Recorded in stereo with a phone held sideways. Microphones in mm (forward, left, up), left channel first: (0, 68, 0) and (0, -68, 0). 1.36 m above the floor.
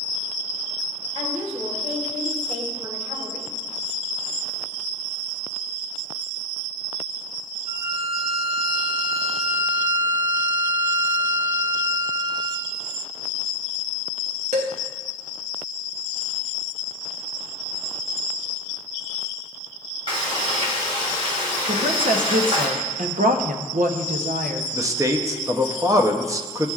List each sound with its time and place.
1.1 s a woman speaking: 60° right (ahead or behind), 2.5 m
7.7 s a violin: 70° right (ahead or behind), 2 m
14.5 s dishes clattering: 60° right (ahead or behind), 1.3 m
20.1 s frying: 40° right (ahead or behind), 3 m
21.7 s a woman speaking: 80° right, 0.7 m
24.7 s a man speaking: 25° right (ahead or behind), 0.6 m